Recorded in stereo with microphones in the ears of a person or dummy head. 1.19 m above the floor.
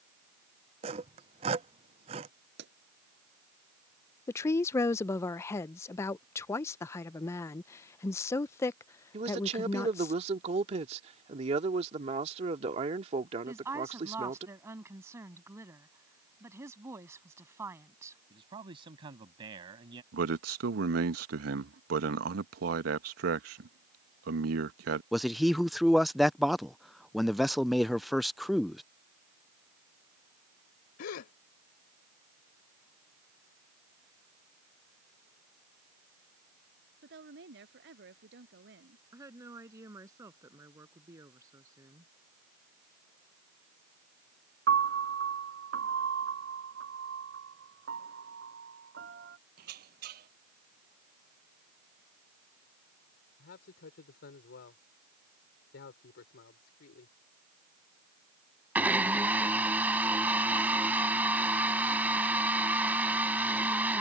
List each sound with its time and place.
0.8 s sawing: 30° right (ahead or behind)
2.6 s a pop: 75° right (ahead or behind)
4.3 s a woman speaking: 20° left (ahead or behind)
9.1 s a man speaking: 40° right (ahead or behind)
13.5 s a woman speaking: 15° right (ahead or behind)
18.3 s a man speaking: 30° right (ahead or behind)
20.1 s a man speaking: 65° right (ahead or behind)
25.1 s a man speaking: centre (ahead or behind)
31.0 s a gasp: 60° left (ahead or behind)
37.0 s a woman speaking: 75° right (ahead or behind)
39.1 s a woman speaking: 20° right (ahead or behind)
44.7 s a piano: 65° right (ahead or behind)
49.6 s a squeak: 60° right (ahead or behind)
53.4 s a man speaking: 65° left (ahead or behind)
58.8 s a blender: 10° right (ahead or behind)